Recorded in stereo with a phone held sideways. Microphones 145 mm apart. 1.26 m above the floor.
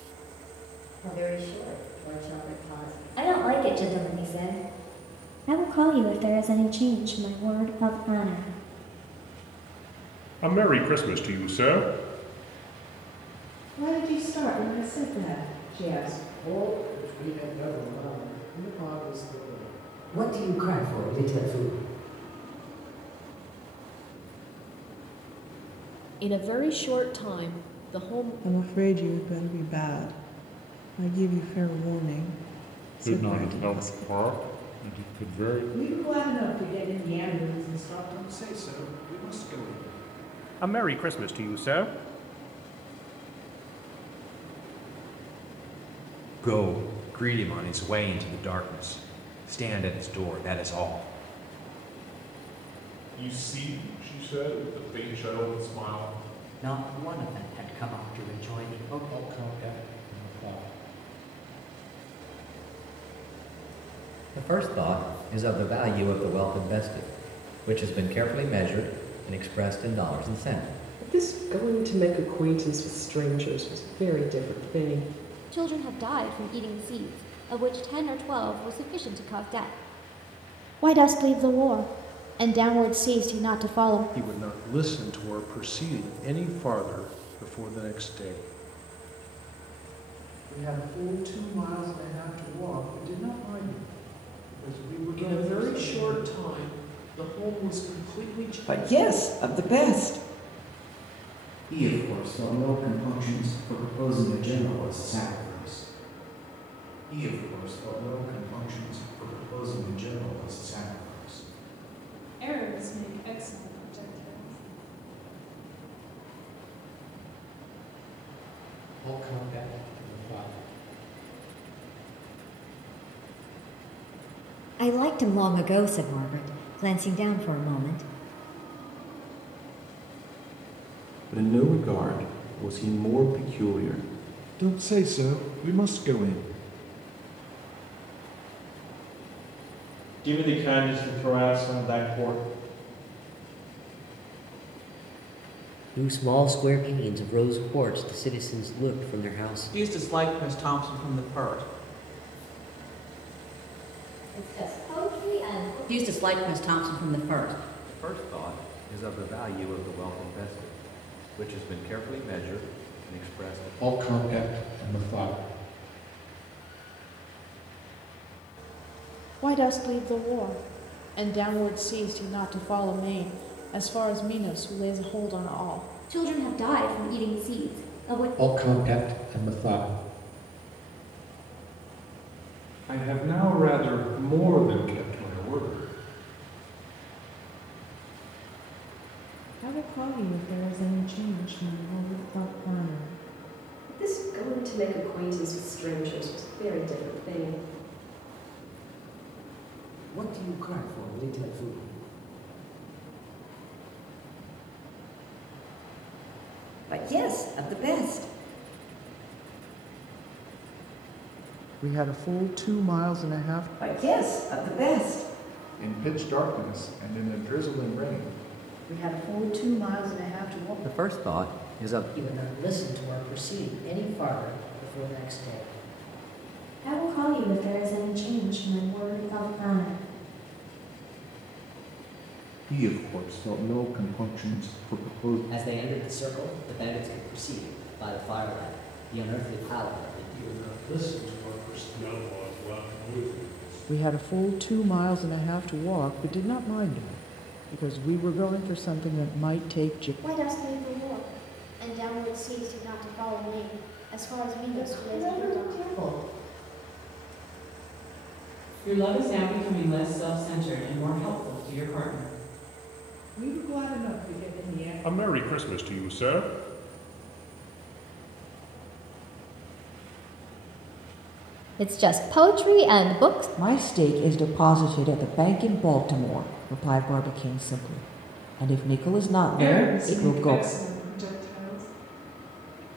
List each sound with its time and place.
1.0 s a woman speaking: 70° left (ahead or behind), 5 m
3.2 s a woman speaking: 35° left (ahead or behind), 3.5 m
5.5 s a woman speaking: 50° right (ahead or behind), 0.8 m
10.4 s a man speaking: 90° left, 1.1 m
13.8 s a woman speaking: 60° left (ahead or behind), 2.0 m
16.3 s a man speaking: 90° left, 5 m
20.1 s a man speaking: 30° left (ahead or behind), 5.5 m
26.2 s a woman speaking: 40° left (ahead or behind), 0.7 m
28.4 s a woman speaking: 80° left, 0.7 m
33.0 s a man speaking: 70° left (ahead or behind), 0.9 m
35.7 s a woman speaking: 45° left (ahead or behind), 3 m
38.1 s a man speaking: centre (ahead or behind), 3 m
40.6 s a man speaking: 15° left (ahead or behind), 0.5 m
46.4 s a man speaking: 15° left (ahead or behind), 1.1 m
53.1 s a man speaking: 15° left (ahead or behind), 4 m
56.6 s a man speaking: 10° left (ahead or behind), 2.5 m
59.1 s a man speaking: 60° right (ahead or behind), 3 m
64.3 s a man speaking: 70° right (ahead or behind), 1.4 m
71.0 s a woman speaking: 50° right (ahead or behind), 1.0 m
75.5 s a woman speaking: 30° right (ahead or behind), 0.8 m
80.8 s a woman speaking: 35° right (ahead or behind), 0.6 m
84.2 s a man speaking: 5° left (ahead or behind), 0.8 m
90.5 s a woman speaking: 25° right (ahead or behind), 3 m
95.2 s a woman speaking: 70° left (ahead or behind), 3.5 m
98.7 s a woman speaking: 45° left (ahead or behind), 1.2 m
101.7 s a man speaking: 60° left (ahead or behind), 2.5 m
107.1 s a man speaking: 70° left (ahead or behind), 5 m
112.4 s a woman speaking: 45° left (ahead or behind), 3 m
119.0 s a man speaking: 80° left, 3 m
124.8 s a woman speaking: 55° left (ahead or behind), 0.8 m
131.3 s a man speaking: 5° left (ahead or behind), 1.3 m
134.6 s a man speaking: 60° right (ahead or behind), 0.9 m
140.2 s a man speaking: 40° left (ahead or behind), 1.7 m
146.0 s a man speaking: 75° left (ahead or behind), 0.9 m
149.7 s a woman speaking: 20° left (ahead or behind), 1.6 m
154.3 s a woman speaking: 35° left (ahead or behind), 4 m
155.9 s a woman speaking: 70° right (ahead or behind), 1.3 m
157.9 s a man speaking: 15° left (ahead or behind), 1.7 m
163.8 s a man speaking: 65° left (ahead or behind), 2.5 m
169.4 s a woman speaking: 40° left (ahead or behind), 0.9 m
176.1 s a woman speaking: 85° left, 1.9 m
178.4 s a man speaking: 85° right, 1.3 m
182.9 s a man speaking: 40° right (ahead or behind), 2.5 m
189.6 s a woman speaking: 60° left (ahead or behind), 0.7 m
193.9 s a woman speaking: 80° left, 4 m
200.1 s a man speaking: 40° left (ahead or behind), 2.5 m
206.9 s a woman speaking: 85° right, 1.2 m
211.8 s a woman speaking: 25° right (ahead or behind), 0.6 m
213.8 s a woman speaking: 20° left (ahead or behind), 6 m
215.8 s a man speaking: 70° left (ahead or behind), 1.8 m
218.9 s a woman speaking: 10° right (ahead or behind), 2.5 m
220.8 s a man speaking: 20° right (ahead or behind), 0.6 m
222.2 s a man speaking: 70° left (ahead or behind), 2.5 m
226.8 s a woman speaking: 65° left (ahead or behind), 6 m
232.7 s a man speaking: 45° left (ahead or behind), 0.9 m
235.5 s a man speaking: 35° left (ahead or behind), 3 m
240.3 s a man speaking: 75° left (ahead or behind), 5 m
241.9 s a man speaking: 55° left (ahead or behind), 5 m
243.9 s a woman speaking: 40° left (ahead or behind), 0.5 m
250.2 s a woman speaking: 30° right (ahead or behind), 2.5 m
254.7 s a woman speaking: 75° left (ahead or behind), 5 m
258.9 s a woman speaking: 60° left (ahead or behind), 4.5 m
263.4 s a woman speaking: 45° right (ahead or behind), 2 m
265.0 s a man speaking: 45° left (ahead or behind), 1.0 m
271.8 s a woman speaking: 35° right (ahead or behind), 0.6 m
273.6 s a woman speaking: 35° left (ahead or behind), 0.7 m
279.6 s a woman speaking: 35° right (ahead or behind), 3 m